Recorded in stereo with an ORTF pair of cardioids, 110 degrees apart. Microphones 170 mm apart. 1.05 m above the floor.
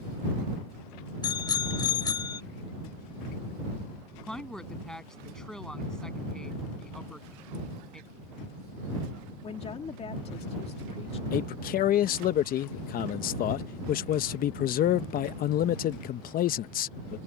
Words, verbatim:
Klindworth attacks the trill on the second page of the upper key. When John the Baptist used to preach a precarious liberty, Commons thought, which was to be preserved by unlimited complaisance, but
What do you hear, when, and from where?
1.2 s a bicycle bell: 25° left
4.2 s a woman speaking: 5° left
9.4 s a woman speaking: 40° left
11.3 s a man speaking: 60° left